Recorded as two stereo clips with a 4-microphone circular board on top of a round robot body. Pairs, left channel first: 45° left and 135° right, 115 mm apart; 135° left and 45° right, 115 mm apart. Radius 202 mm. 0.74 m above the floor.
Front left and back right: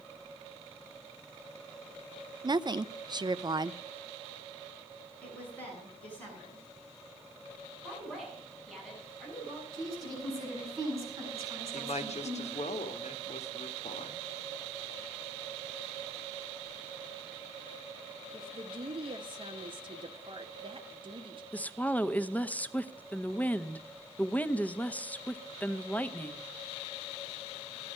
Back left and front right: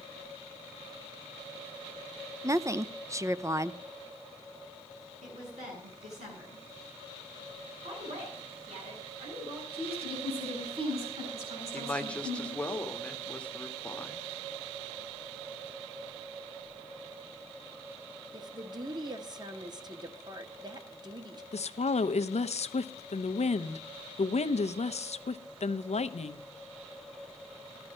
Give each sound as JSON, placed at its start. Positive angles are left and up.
{"t": 2.4, "sound": "a woman speaking", "azimuth_deg": -100, "distance_m": 0.8}
{"t": 5.2, "sound": "a woman speaking", "azimuth_deg": -30, "distance_m": 9.5}
{"t": 7.8, "sound": "a woman speaking", "azimuth_deg": -40, "distance_m": 8.5}
{"t": 9.7, "sound": "a woman speaking", "azimuth_deg": -75, "distance_m": 9.0}
{"t": 11.7, "sound": "a woman speaking", "azimuth_deg": 55, "distance_m": 1.8}
{"t": 18.3, "sound": "a woman speaking", "azimuth_deg": -95, "distance_m": 1.6}
{"t": 21.5, "sound": "a woman speaking", "azimuth_deg": 125, "distance_m": 0.9}